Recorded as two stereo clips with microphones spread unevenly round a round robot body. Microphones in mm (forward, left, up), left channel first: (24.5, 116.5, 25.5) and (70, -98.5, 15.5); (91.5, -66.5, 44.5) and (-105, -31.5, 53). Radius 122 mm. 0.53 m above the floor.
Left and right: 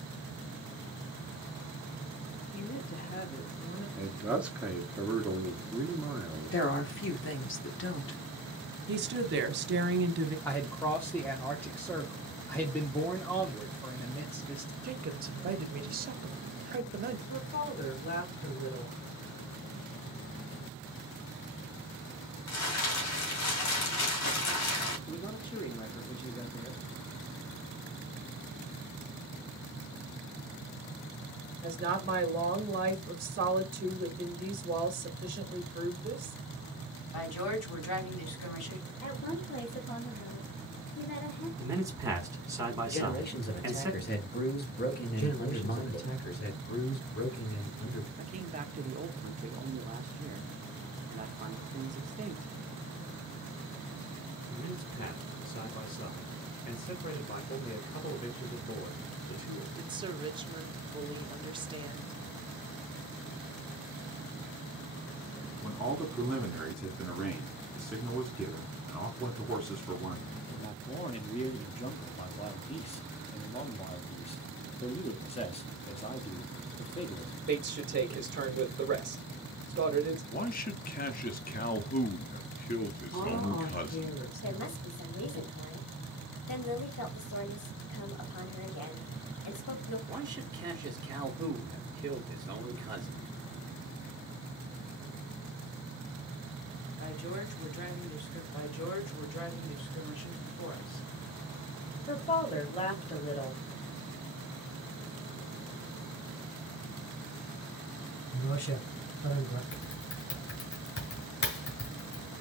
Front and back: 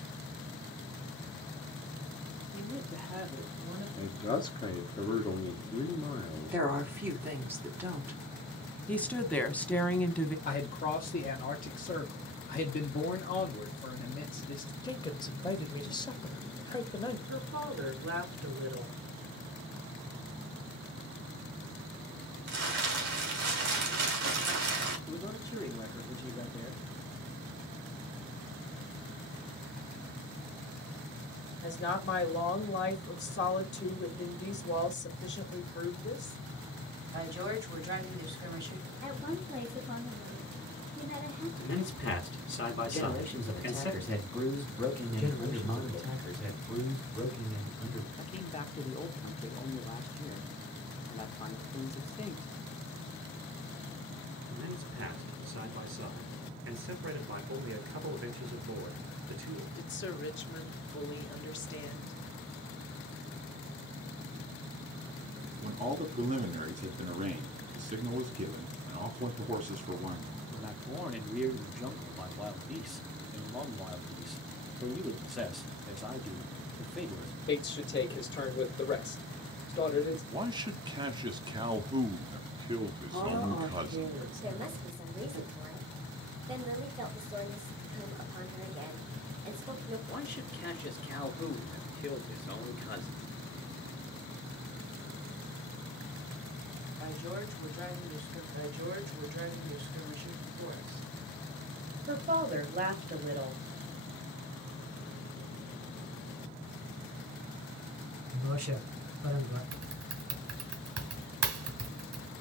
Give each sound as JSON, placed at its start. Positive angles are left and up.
{"t": 2.5, "sound": "a woman speaking", "azimuth_deg": 50, "distance_m": 1.5}
{"t": 4.0, "sound": "a man speaking", "azimuth_deg": -5, "distance_m": 0.9}
{"t": 6.5, "sound": "a woman speaking", "azimuth_deg": 90, "distance_m": 1.5}
{"t": 8.9, "sound": "a woman speaking", "azimuth_deg": -90, "distance_m": 0.9}
{"t": 10.4, "sound": "a man speaking", "azimuth_deg": 20, "distance_m": 0.9}
{"t": 14.8, "sound": "a woman speaking", "azimuth_deg": -65, "distance_m": 0.9}
{"t": 17.3, "sound": "a woman speaking", "azimuth_deg": 150, "distance_m": 2.0}
{"t": 22.5, "sound": "crumpling", "azimuth_deg": 120, "distance_m": 2.0}
{"t": 25.1, "sound": "a man speaking", "azimuth_deg": 45, "distance_m": 0.9}
{"t": 31.6, "sound": "a woman speaking", "azimuth_deg": -30, "distance_m": 1.4}
{"t": 37.1, "sound": "a woman speaking", "azimuth_deg": 95, "distance_m": 3.0}
{"t": 39.0, "sound": "a woman speaking", "azimuth_deg": 75, "distance_m": 1.8}
{"t": 41.6, "sound": "a man speaking", "azimuth_deg": -5, "distance_m": 2.0}
{"t": 42.9, "sound": "a man speaking", "azimuth_deg": 65, "distance_m": 1.6}
{"t": 45.2, "sound": "a man speaking", "azimuth_deg": 80, "distance_m": 1.9}
{"t": 48.2, "sound": "a man speaking", "azimuth_deg": -45, "distance_m": 0.9}
{"t": 54.5, "sound": "a man speaking", "azimuth_deg": 160, "distance_m": 1.8}
{"t": 59.8, "sound": "a woman speaking", "azimuth_deg": -10, "distance_m": 1.2}
{"t": 65.6, "sound": "a man speaking", "azimuth_deg": -165, "distance_m": 1.3}
{"t": 70.5, "sound": "a man speaking", "azimuth_deg": 75, "distance_m": 1.0}
{"t": 77.5, "sound": "a man speaking", "azimuth_deg": -40, "distance_m": 1.3}
{"t": 80.3, "sound": "a man speaking", "azimuth_deg": 110, "distance_m": 0.7}
{"t": 83.1, "sound": "a woman speaking", "azimuth_deg": 155, "distance_m": 2.0}
{"t": 84.4, "sound": "a woman speaking", "azimuth_deg": 105, "distance_m": 2.0}
{"t": 90.1, "sound": "a man speaking", "azimuth_deg": -15, "distance_m": 1.6}
{"t": 97.0, "sound": "a woman speaking", "azimuth_deg": 70, "distance_m": 2.0}
{"t": 98.5, "sound": "a woman speaking", "azimuth_deg": 135, "distance_m": 1.7}
{"t": 102.1, "sound": "a woman speaking", "azimuth_deg": 155, "distance_m": 1.2}
{"t": 108.3, "sound": "a man speaking", "azimuth_deg": 145, "distance_m": 2.5}
{"t": 109.7, "sound": "typing on a keyboard", "azimuth_deg": 155, "distance_m": 1.2}